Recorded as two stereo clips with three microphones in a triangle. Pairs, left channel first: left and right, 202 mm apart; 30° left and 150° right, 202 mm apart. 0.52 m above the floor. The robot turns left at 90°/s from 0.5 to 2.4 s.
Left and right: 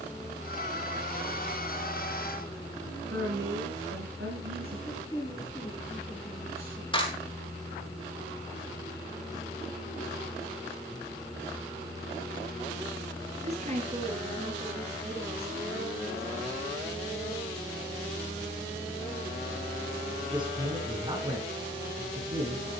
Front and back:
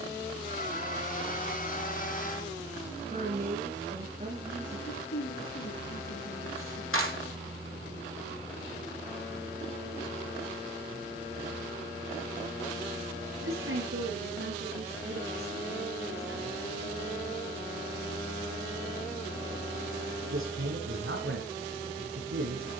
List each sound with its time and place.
3.1 s a woman speaking: 100° right, 8.5 m
4.9 s a woman speaking: 15° left, 5 m
6.9 s a clap: 25° left, 6 m
13.4 s a woman speaking: 150° right, 7.5 m
20.3 s a man speaking: 155° right, 5.5 m